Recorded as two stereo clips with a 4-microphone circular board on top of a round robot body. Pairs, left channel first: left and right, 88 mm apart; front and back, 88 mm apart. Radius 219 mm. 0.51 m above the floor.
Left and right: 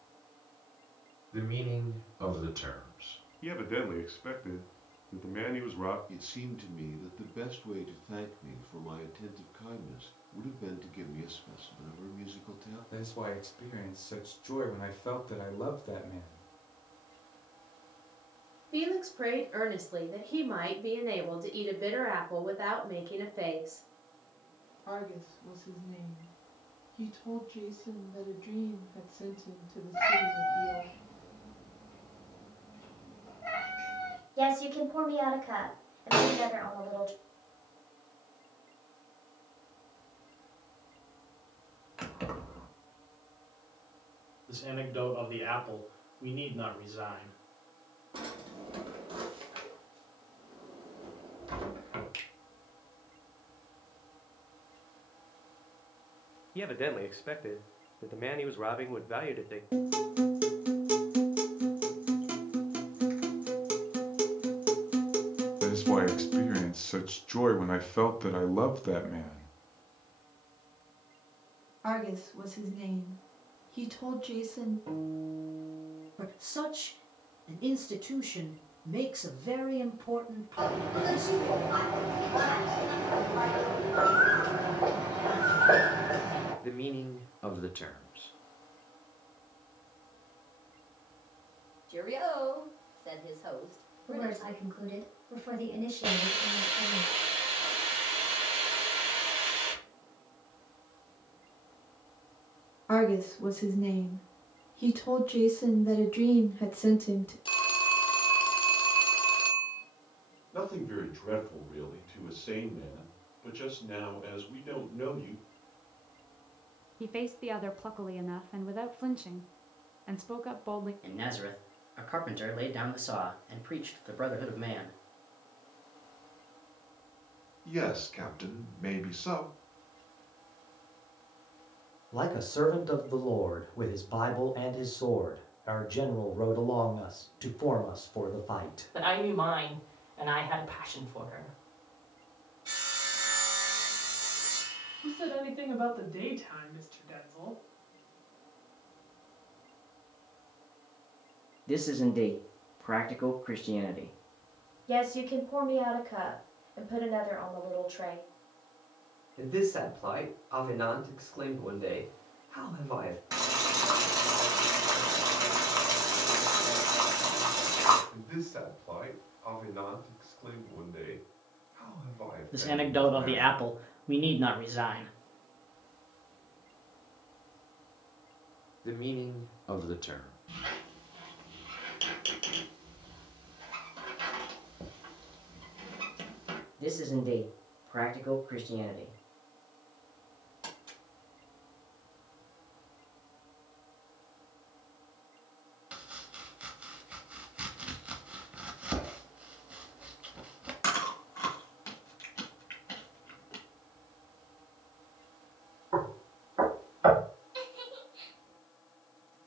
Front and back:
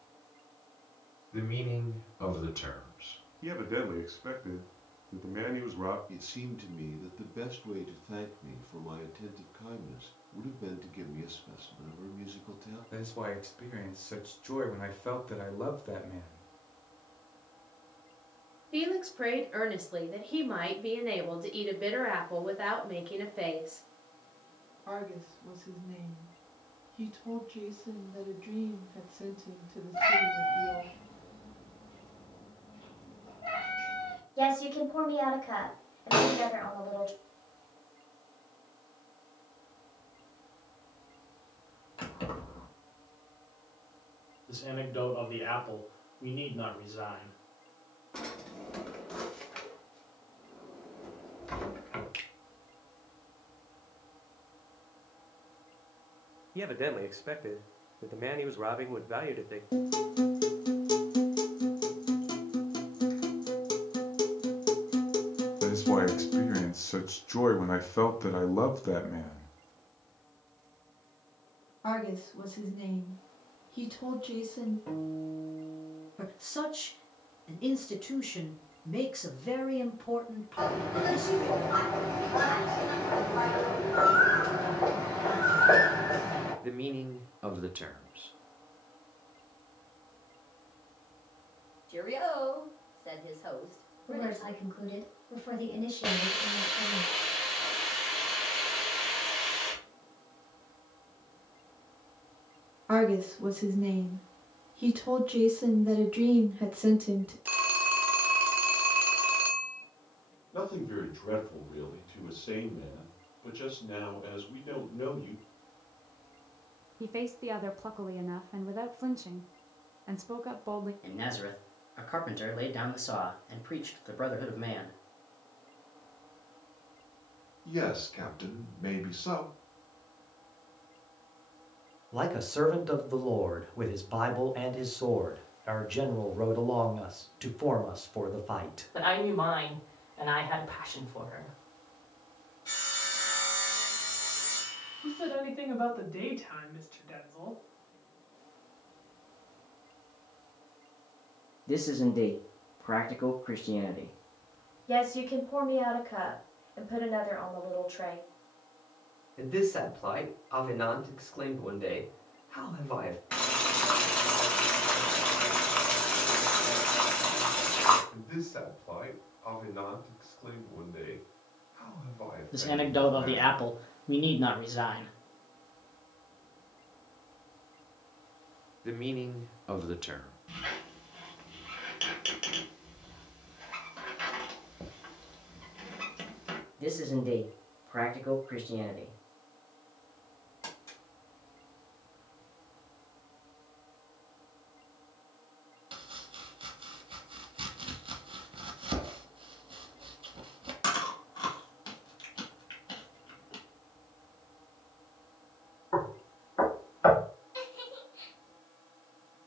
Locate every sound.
1.3 s a man speaking: 50° right, 2.5 m
3.4 s a man speaking: 155° left, 1.0 m
6.1 s a man speaking: 150° right, 1.4 m
12.9 s a man speaking: 70° left, 1.0 m
18.7 s a woman speaking: 105° right, 1.2 m
24.9 s a woman speaking: 115° left, 1.4 m
29.9 s a cat meowing: 25° left, 1.4 m
34.4 s a woman speaking: 40° right, 2 m
36.1 s a snare drum: 20° left, 1.7 m
42.0 s keys jangling: 5° right, 1.2 m
44.5 s a man speaking: 45° right, 2 m
48.1 s a drawer: 80° right, 1.0 m
52.1 s a finger snap: 120° right, 1.3 m
56.5 s a man speaking: 150° left, 0.7 m
59.7 s a guitar: 20° right, 0.7 m
65.6 s a man speaking: 15° left, 0.8 m
71.8 s a woman speaking: 10° right, 1.5 m
74.9 s a guitar: 75° right, 1.6 m
76.2 s a man speaking: 80° right, 1.1 m
80.6 s a bird: 55° right, 1.8 m
86.6 s a man speaking: 135° left, 0.8 m
91.9 s a woman speaking: 55° right, 2 m
94.1 s a woman speaking: 35° right, 2 m
96.0 s a hiss: 90° right, 0.8 m
102.9 s a woman speaking: 125° left, 1.1 m
107.5 s a phone ringing: 110° left, 0.6 m
110.5 s a man speaking: 15° left, 1.8 m
117.0 s a woman speaking: 160° right, 0.7 m
121.0 s a man speaking: 35° right, 1.5 m
127.7 s a man speaking: 10° left, 1.4 m
132.1 s a man speaking: 95° left, 1.2 m
138.9 s a woman speaking: 50° right, 2 m
142.7 s sawing: 45° right, 2 m
145.0 s a woman speaking: 65° right, 2.0 m
151.7 s a man speaking: 10° left, 0.8 m
154.9 s a woman speaking: 55° right, 2 m
159.4 s a man speaking: 75° right, 2 m
163.3 s boiling: 70° right, 1.1 m
168.1 s a man speaking: 45° right, 2.5 m
172.5 s a man speaking: 25° right, 0.9 m
178.8 s a man speaking: 100° left, 0.8 m
180.5 s a squeak: 105° right, 1.2 m
186.8 s a man speaking: 115° right, 2.0 m
190.6 s crumpling: 55° right, 2.0 m
195.9 s chopping: 165° right, 0.6 m
200.8 s chewing: 35° left, 1.4 m
205.9 s knocking: 50° right, 1.7 m
207.5 s a giggle: 50° right, 1.8 m